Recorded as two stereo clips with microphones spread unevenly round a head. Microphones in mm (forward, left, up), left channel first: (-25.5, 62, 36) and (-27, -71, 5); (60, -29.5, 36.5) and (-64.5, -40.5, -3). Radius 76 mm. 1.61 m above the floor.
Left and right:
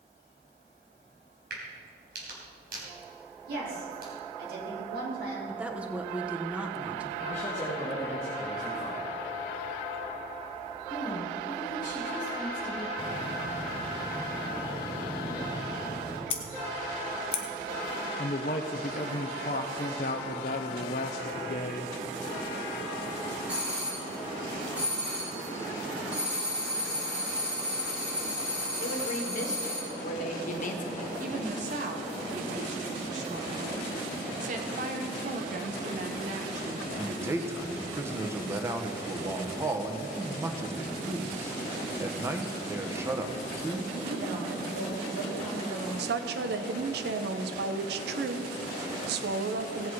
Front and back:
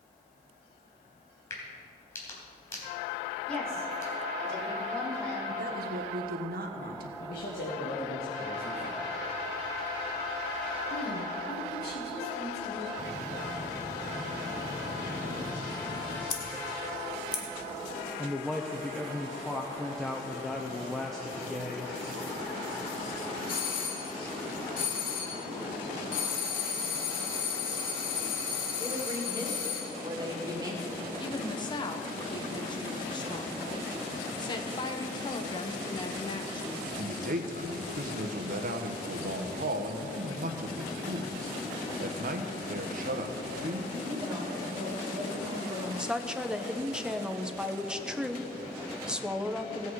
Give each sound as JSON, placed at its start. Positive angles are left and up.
{"t": 1.5, "sound": "a crack", "azimuth_deg": -55, "distance_m": 3.0}
{"t": 3.5, "sound": "a woman speaking", "azimuth_deg": -80, "distance_m": 5.0}
{"t": 5.5, "sound": "a woman speaking", "azimuth_deg": -175, "distance_m": 1.2}
{"t": 7.2, "sound": "a man speaking", "azimuth_deg": 15, "distance_m": 2.0}
{"t": 10.9, "sound": "a woman speaking", "azimuth_deg": 20, "distance_m": 4.0}
{"t": 13.0, "sound": "a bird", "azimuth_deg": -60, "distance_m": 4.5}
{"t": 16.3, "sound": "scissors", "azimuth_deg": 50, "distance_m": 1.0}
{"t": 18.2, "sound": "a man speaking", "azimuth_deg": 85, "distance_m": 0.6}
{"t": 23.5, "sound": "a doorbell", "azimuth_deg": -10, "distance_m": 2.5}
{"t": 28.8, "sound": "a woman speaking", "azimuth_deg": 115, "distance_m": 1.7}
{"t": 31.2, "sound": "a woman speaking", "azimuth_deg": -50, "distance_m": 1.2}
{"t": 37.0, "sound": "a man speaking", "azimuth_deg": -160, "distance_m": 1.3}
{"t": 43.9, "sound": "a woman speaking", "azimuth_deg": -100, "distance_m": 3.0}
{"t": 46.0, "sound": "a woman speaking", "azimuth_deg": -85, "distance_m": 0.8}